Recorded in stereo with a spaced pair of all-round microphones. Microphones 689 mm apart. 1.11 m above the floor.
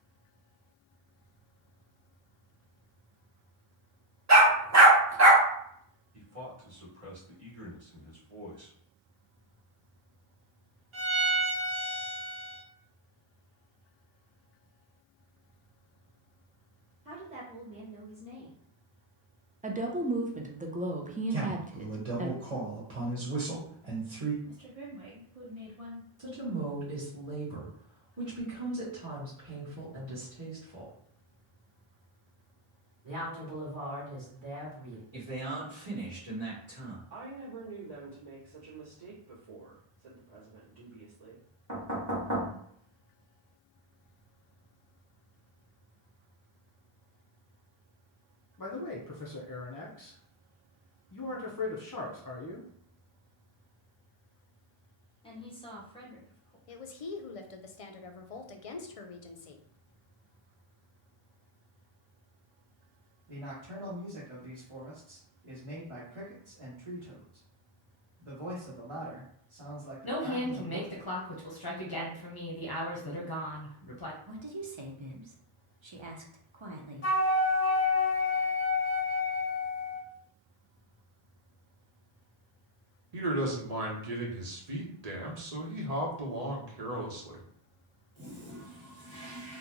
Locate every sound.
4.3 s a dog barking: 25° right (ahead or behind), 1.0 m
6.1 s a man speaking: 55° right (ahead or behind), 1.4 m
10.9 s a violin: 45° right (ahead or behind), 2.0 m
17.1 s a woman speaking: 10° right (ahead or behind), 0.8 m
19.6 s a woman speaking: 15° right (ahead or behind), 0.5 m
21.3 s a man speaking: 60° right (ahead or behind), 1.1 m
24.4 s a woman speaking: 60° right (ahead or behind), 1.7 m
26.2 s a woman speaking: 25° right (ahead or behind), 1.4 m
33.0 s a woman speaking: 30° right (ahead or behind), 1.9 m
35.1 s a man speaking: 50° right (ahead or behind), 1.7 m
37.1 s a woman speaking: 35° right (ahead or behind), 1.7 m
41.7 s knocking: 25° right (ahead or behind), 1.6 m
48.6 s a man speaking: 30° left (ahead or behind), 0.6 m
55.2 s a woman speaking: 10° left (ahead or behind), 0.9 m
56.7 s a woman speaking: 60° left (ahead or behind), 0.6 m
63.3 s a man speaking: 55° right (ahead or behind), 1.2 m
70.0 s a woman speaking: 35° left (ahead or behind), 0.6 m
74.3 s a woman speaking: 45° right (ahead or behind), 0.8 m
77.0 s a flute: 15° left (ahead or behind), 1.5 m
83.1 s a man speaking: 70° right (ahead or behind), 1.0 m
88.2 s a toilet flushing: 20° right (ahead or behind), 1.4 m